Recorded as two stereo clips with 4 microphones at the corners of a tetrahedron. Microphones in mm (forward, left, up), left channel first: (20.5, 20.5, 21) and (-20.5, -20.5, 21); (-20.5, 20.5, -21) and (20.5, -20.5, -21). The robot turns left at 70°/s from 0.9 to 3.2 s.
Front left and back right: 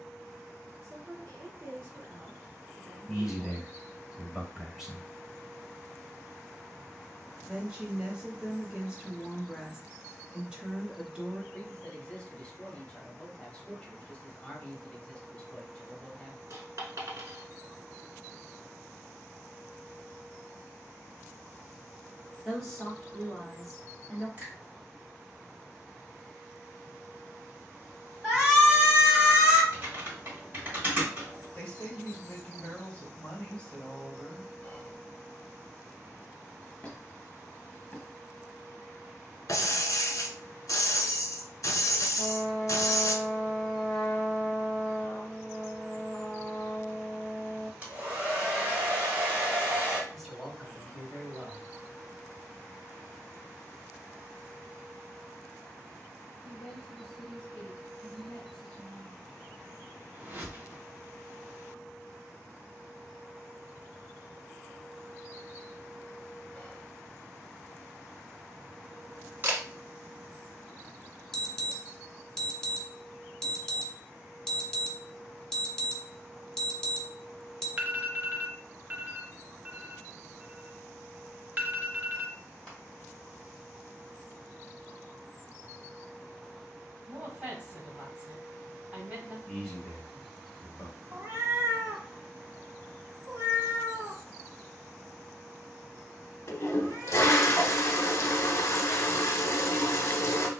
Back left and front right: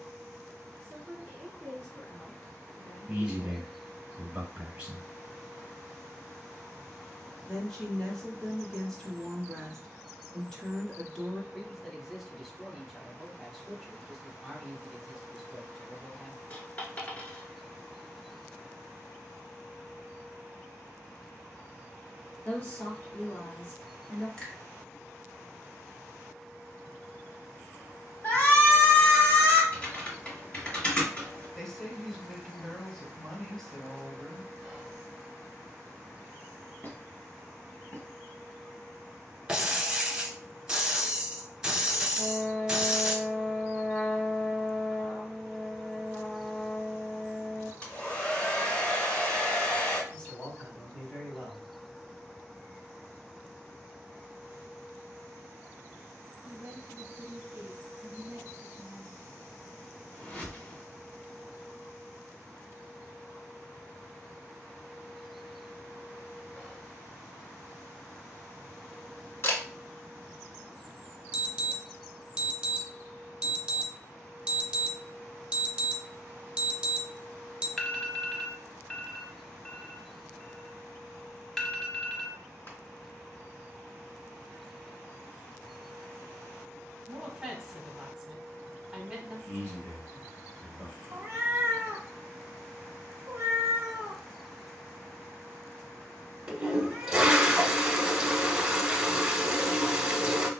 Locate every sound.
0.8 s a woman speaking: 90° right, 1.2 m; by 3.7 s 110° left, 1.2 m
3.1 s a man speaking: 65° right, 1.2 m; by 5.0 s 70° right, 1.2 m
7.5 s a woman speaking: 165° right, 0.9 m
11.5 s a man speaking: 40° left, 0.9 m
16.5 s a dropped coin: 165° right, 0.8 m
22.4 s a woman speaking: 120° left, 1.7 m
24.4 s a finger snap: 165° right, 1.6 m
28.2 s a shout: 145° left, 2.0 m
29.7 s typing on a keyboard: 170° right, 1.5 m
31.6 s a woman speaking: 70° left, 1.2 m
34.6 s whispering: 50° left, 1.2 m
36.8 s a squeak: 100° left, 0.7 m
39.5 s breaking glass: 30° left, 0.7 m
42.2 s a trumpet: 120° left, 1.6 m
47.8 s a hair dryer: 175° right, 1.5 m
50.1 s a man speaking: 120° left, 1.3 m
56.5 s a woman speaking: 15° right, 1.1 m
60.1 s a whoosh: 175° right, 1.2 m
66.5 s whispering: 90° left, 1.1 m
69.4 s a camera shutter: 170° left, 0.9 m
71.3 s an alarm: 15° right, 0.7 m
77.8 s an alarm: 155° right, 0.7 m
82.7 s crushing: 135° left, 2.0 m
87.1 s a woman speaking: 100° right, 1.6 m
89.5 s a man speaking: 115° left, 1.1 m
91.1 s a cat meowing: 95° right, 0.7 m
96.5 s a toilet flushing: 25° left, 0.7 m